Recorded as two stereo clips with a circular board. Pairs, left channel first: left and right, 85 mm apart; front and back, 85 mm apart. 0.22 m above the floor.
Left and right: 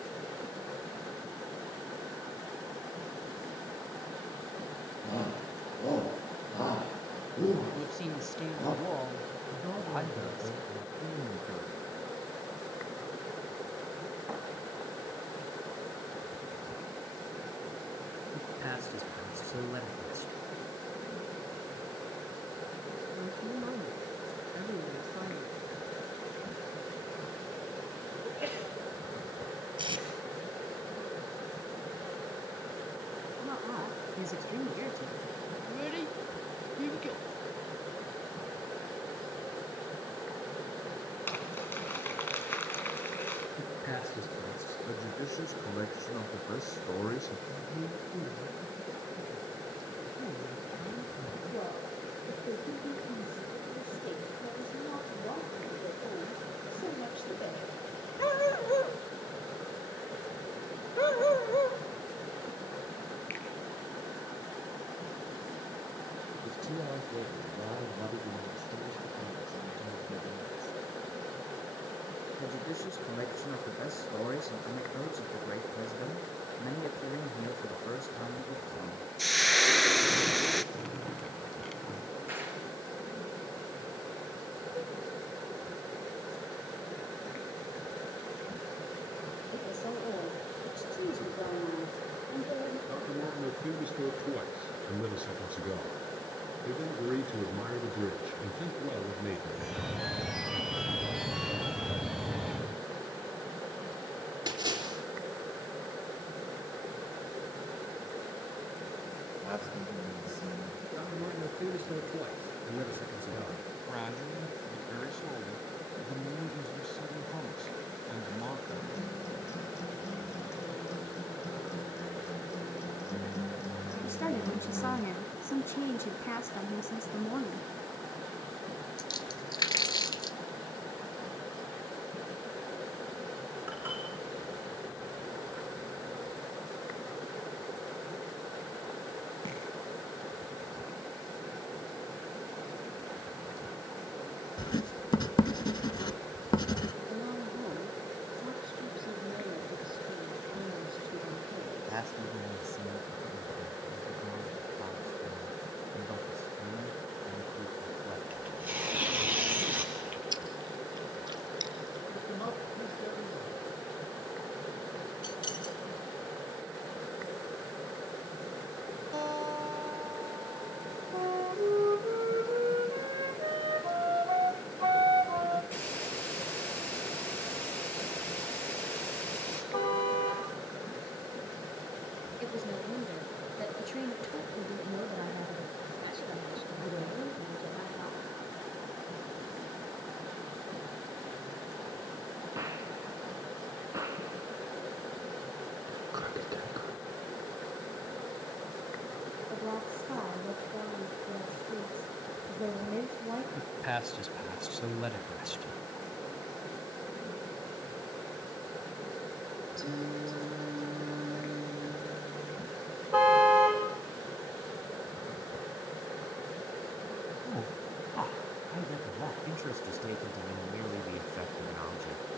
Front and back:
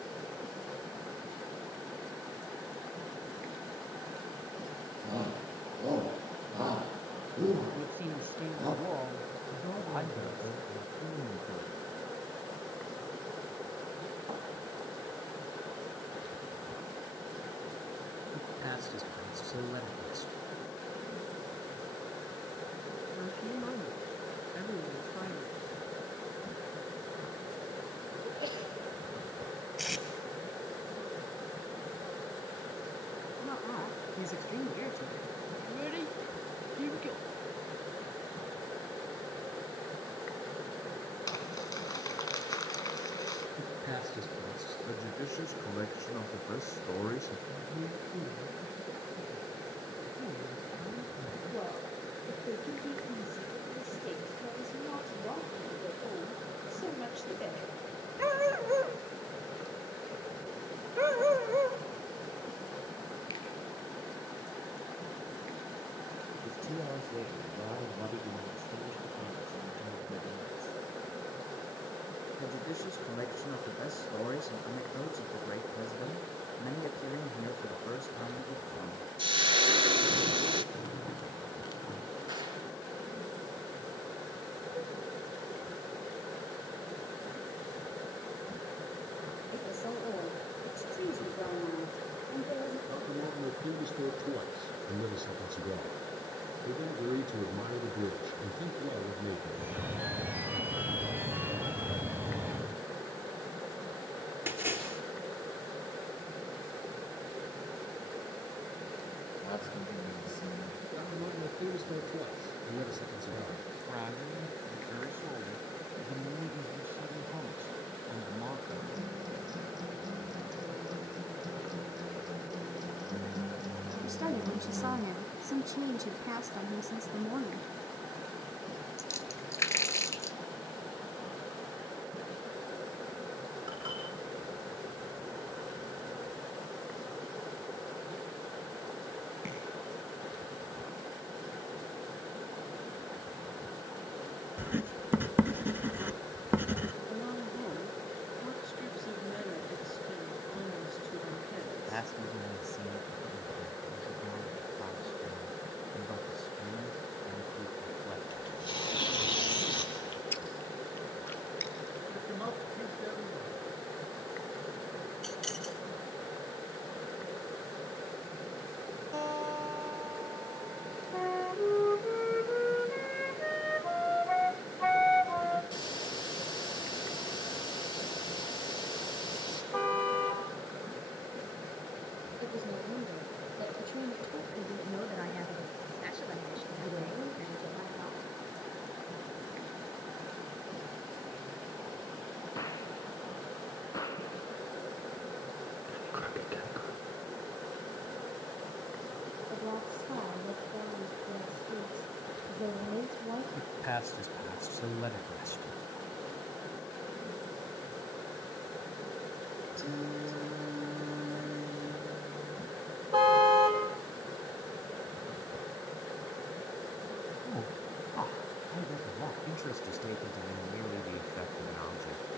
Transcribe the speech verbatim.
We've seen the stain on the wall. I think so. The past is past, so let it rest. For a few moments, everyone was quiet. Ah, ah, he's extremely irritated. Ready? Here we go. Past is past. A judicious collection of the best stories of the Well, if they think you can see the mistake that is not welcome to their home, so much the better. It was two hours later when Rod and Wobbegong extinguished the candles and returned to their blankets. A judicious collection of the best stories and anecdotes of the great president, many appearing here for the first time in book form. It was so old, its trees were growing on it, and there was... Doctor Martin opened his throat twice and lit a second cigar. They then agreed to admire the bridge and think well of Nathan. That's going to be insane. Doctor Martin cleared his throat twice and lit a second cigar. Gradually, but very slowly, the moon is receding from us, and the marker... She started when she saw him. Some change had passed on him since the morning. Along home, black strips of meadow extend almost to their heads. That evening they seemed content as the doors of the cloud streamed, and both the streamer and the people slept. Pick them up a piece down the road. It was no wonder that a trained talker didn't know that I have a, a special ambition in writing that is of high thought. Can you crack it? Can you crack it? A black sky looked down the red streets as they were mint white. The past is past, so let it rest. Oh, ah, I recollect. Interest is taken to be merely the effect of an object.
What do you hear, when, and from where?
5.0 s a shout: 140° left, 9.5 m
7.7 s a woman speaking: 165° left, 1.3 m
9.5 s a man speaking: 5° left, 2.5 m
14.3 s a thud: 160° right, 8.5 m
18.3 s a man speaking: 145° right, 2 m
23.1 s a woman speaking: 75° right, 2 m
28.2 s a sneeze: 160° right, 5 m
29.8 s tape being pulled: 90° right, 3.5 m
33.4 s a woman speaking: 50° right, 2 m
35.6 s a child speaking: 165° right, 0.5 m
41.3 s crumpling: 30° left, 2 m
43.6 s a man speaking: 145° left, 3.5 m
44.9 s a man speaking: 50° left, 2.5 m
47.5 s a man speaking: 165° left, 3.5 m
51.5 s a woman speaking: 95° left, 7.5 m
58.2 s a dog barking: 125° left, 1.1 m
63.3 s a finger snap: 25° left, 3.5 m
66.3 s a man speaking: 125° right, 3.5 m
72.4 s a man speaking: 45° left, 3.5 m
79.2 s frying: straight behind, 1.0 m
80.7 s dripping: 5° left, 0.9 m
82.3 s a clap: 155° right, 4.5 m
84.8 s a cowbell: 150° right, 7 m
89.5 s a woman speaking: 55° left, 7.5 m
92.9 s a man speaking: 165° right, 4 m
99.5 s a phone ringing: 170° right, 0.6 m
104.5 s a splash: 120° right, 4 m
109.4 s a man speaking: 15° right, 6.5 m
110.9 s a man speaking: 155° right, 3 m
113.8 s a man speaking: 165° left, 1.5 m
118.7 s a guitar: 145° left, 2.5 m
124.0 s a woman speaking: 145° left, 2.0 m
129.0 s a splash: 55° left, 0.9 m
133.7 s dishes clattering: 160° right, 8.5 m
139.4 s tapping: 120° left, 9.5 m
144.6 s writing: 115° left, 0.6 m
147.1 s a woman speaking: 90° right, 3.5 m
151.9 s a man speaking: 85° right, 1.9 m
158.3 s tearing paper: 25° right, 3.5 m
160.3 s chewing: 65° right, 1.5 m
162.1 s a man speaking: 110° left, 3.5 m
165.2 s keys jangling: 85° left, 1.5 m
169.1 s a guitar: 135° right, 4 m
171.1 s a flute: 85° right, 3 m
175.7 s a hiss: 25° left, 5 m
179.7 s a car horn: 70° left, 6 m
182.4 s a woman speaking: 175° left, 4.5 m
184.5 s a woman speaking: 100° right, 3 m
186.8 s a woman speaking: 135° left, 3.5 m
192.6 s a gunshot: 45° right, 1.5 m
195.9 s whispering: 120° right, 3 m
199.5 s a woman speaking: 160° right, 7 m
203.5 s a man speaking: 15° right, 1.1 m
209.8 s singing: 125° right, 1.2 m
213.1 s a car horn: 165° right, 5 m
217.4 s a woman speaking: 30° left, 1.8 m
219.4 s a man speaking: 45° right, 1.6 m